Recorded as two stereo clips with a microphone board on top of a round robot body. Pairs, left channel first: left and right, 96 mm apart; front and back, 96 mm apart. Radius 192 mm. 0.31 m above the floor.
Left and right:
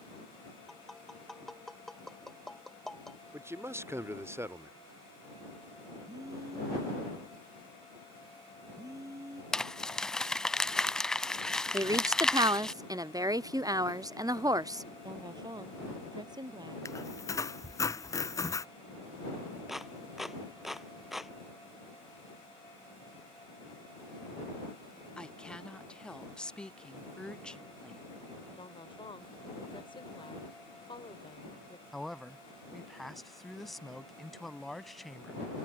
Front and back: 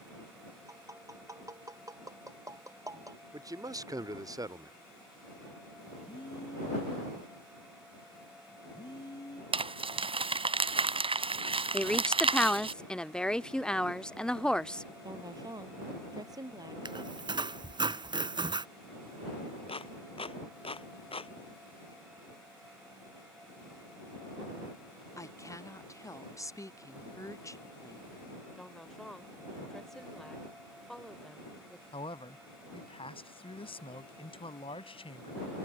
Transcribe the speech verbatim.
But you must come to the settlement. They reached the palace in a very few hours, and the horse L'enfant, dressed in black. I cannot help speaking urgently. L'enfant, dressed in black, followed them with... However, we passed through the smoke into a large chamber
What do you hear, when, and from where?
0.7 s tapping: 175° left
3.3 s a man speaking: 145° right
6.0 s a phone buzzing: 40° right
9.5 s crumpling: 175° left
11.7 s a woman speaking: 75° right
15.1 s a woman speaking: 130° right
16.9 s a squeak: 145° left
19.7 s a clap: 5° right
25.2 s a woman speaking: 15° left
28.6 s a woman speaking: 85° left
31.9 s a man speaking: straight ahead